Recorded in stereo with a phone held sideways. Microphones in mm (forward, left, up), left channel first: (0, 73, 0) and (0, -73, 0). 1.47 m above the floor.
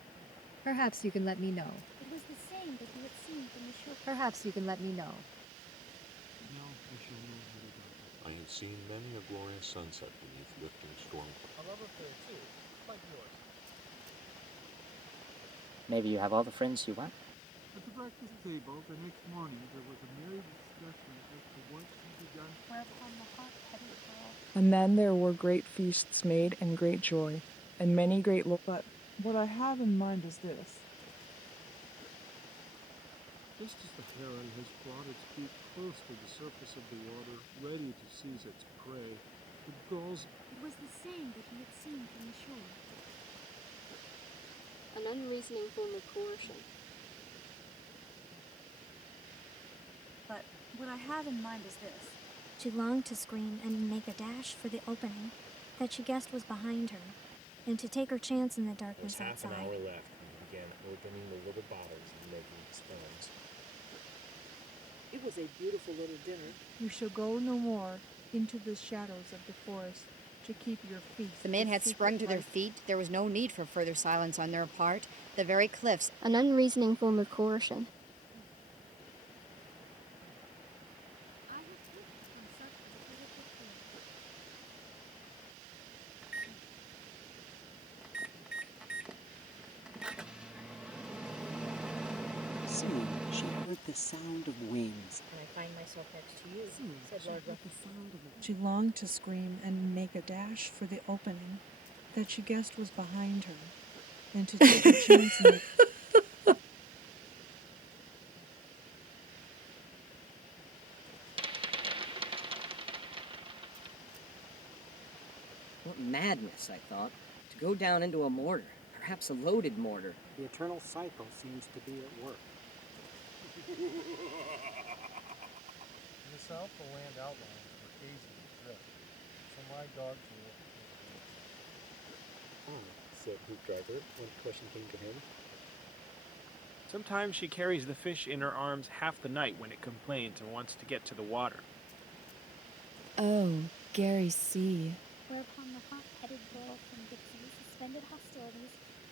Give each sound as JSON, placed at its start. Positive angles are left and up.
{"t": 0.7, "sound": "a woman speaking", "side_deg": 85}
{"t": 2.0, "sound": "a woman speaking", "side_deg": 70}
{"t": 4.1, "sound": "a woman speaking", "side_deg": -25}
{"t": 6.4, "sound": "a man speaking", "side_deg": -45}
{"t": 8.2, "sound": "a man speaking", "side_deg": -40}
{"t": 11.6, "sound": "a man speaking", "side_deg": -40}
{"t": 15.9, "sound": "a man speaking", "side_deg": -35}
{"t": 17.7, "sound": "a man speaking", "side_deg": -25}
{"t": 22.7, "sound": "a woman speaking", "side_deg": 20}
{"t": 24.6, "sound": "a woman speaking", "side_deg": 10}
{"t": 28.7, "sound": "a woman speaking", "side_deg": 45}
{"t": 33.6, "sound": "a man speaking", "side_deg": -30}
{"t": 40.5, "sound": "a woman speaking", "side_deg": 0}
{"t": 44.9, "sound": "a woman speaking", "side_deg": 35}
{"t": 50.3, "sound": "a woman speaking", "side_deg": 0}
{"t": 52.6, "sound": "a woman speaking", "side_deg": 0}
{"t": 59.0, "sound": "a man speaking", "side_deg": -85}
{"t": 65.1, "sound": "a woman speaking", "side_deg": -65}
{"t": 66.8, "sound": "a woman speaking", "side_deg": -5}
{"t": 71.4, "sound": "a woman speaking", "side_deg": -60}
{"t": 76.2, "sound": "a woman speaking", "side_deg": -30}
{"t": 81.5, "sound": "a woman speaking", "side_deg": -75}
{"t": 86.2, "sound": "a microwave", "side_deg": -5}
{"t": 92.7, "sound": "a woman speaking", "side_deg": 45}
{"t": 95.3, "sound": "a woman speaking", "side_deg": -80}
{"t": 96.7, "sound": "a woman speaking", "side_deg": -30}
{"t": 98.4, "sound": "a woman speaking", "side_deg": -75}
{"t": 104.6, "sound": "a giggle", "side_deg": -70}
{"t": 111.4, "sound": "a rattle", "side_deg": -35}
{"t": 115.8, "sound": "a man speaking", "side_deg": 85}
{"t": 120.4, "sound": "a man speaking", "side_deg": -20}
{"t": 123.4, "sound": "laughter", "side_deg": -60}
{"t": 126.2, "sound": "a man speaking", "side_deg": 20}
{"t": 132.7, "sound": "a man speaking", "side_deg": -80}
{"t": 136.9, "sound": "a man speaking", "side_deg": -10}
{"t": 143.2, "sound": "a woman speaking", "side_deg": -50}
{"t": 145.3, "sound": "a woman speaking", "side_deg": 45}